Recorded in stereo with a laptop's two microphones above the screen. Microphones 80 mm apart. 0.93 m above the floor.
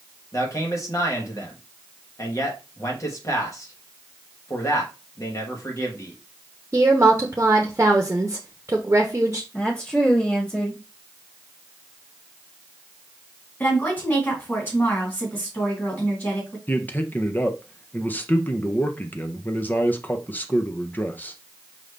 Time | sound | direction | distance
0.3 | a man speaking | 40° left (ahead or behind) | 1.2 m
6.7 | a woman speaking | 30° right (ahead or behind) | 0.8 m
9.5 | a woman speaking | 15° left (ahead or behind) | 1.2 m
13.6 | a woman speaking | 25° left (ahead or behind) | 1.6 m
16.7 | a man speaking | 20° left (ahead or behind) | 0.5 m